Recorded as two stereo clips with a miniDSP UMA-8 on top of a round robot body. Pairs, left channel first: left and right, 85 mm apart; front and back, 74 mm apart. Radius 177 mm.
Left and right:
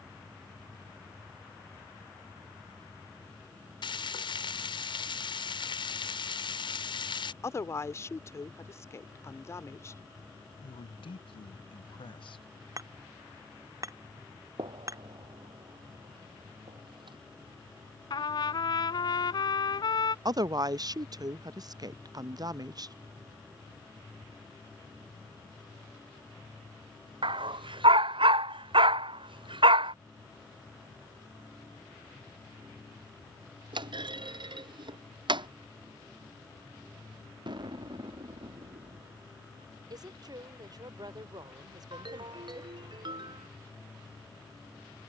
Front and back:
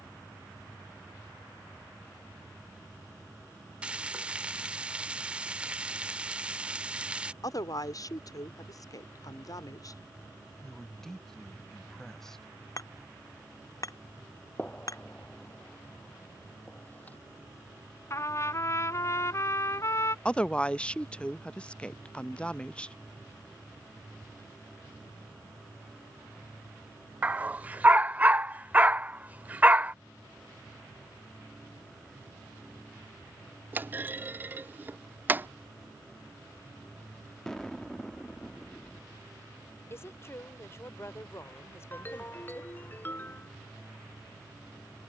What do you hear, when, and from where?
3.8 s frying: 105° left
7.4 s a woman speaking: 35° left
10.6 s a woman speaking: 85° left
12.8 s hammering: 40° right
14.6 s a gunshot: 70° right
18.1 s a trumpet: 55° left
20.2 s a woman speaking: 70° right
27.2 s a dog barking: 110° right
33.7 s a clunk: 115° right
37.5 s an explosion: 80° right
39.9 s a woman speaking: 55° right
41.9 s a ringtone: 65° right